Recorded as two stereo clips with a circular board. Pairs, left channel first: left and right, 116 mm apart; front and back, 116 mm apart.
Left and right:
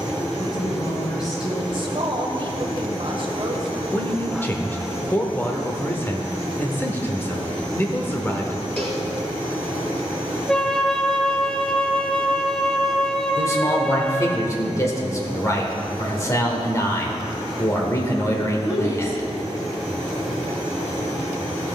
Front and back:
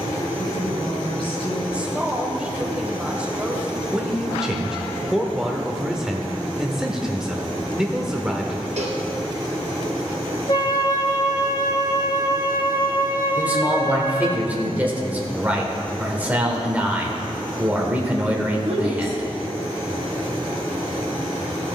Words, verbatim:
When he had changed, poured water over his head, and cinched himself, Nicholas arrived. Two small black figures in the distance to the right are Ansel and I, who are reconnoitering ahead.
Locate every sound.
0.3 s a woman speaking: 35° left, 4 m
1.7 s a woman speaking: 105° right, 1.4 m
3.9 s a man speaking: 105° left, 0.9 m
8.8 s a cowbell: 165° left, 2.5 m
10.5 s a flute: 10° left, 0.8 m
13.4 s a man speaking: 115° left, 1.5 m
18.6 s a woman speaking: 155° left, 2.5 m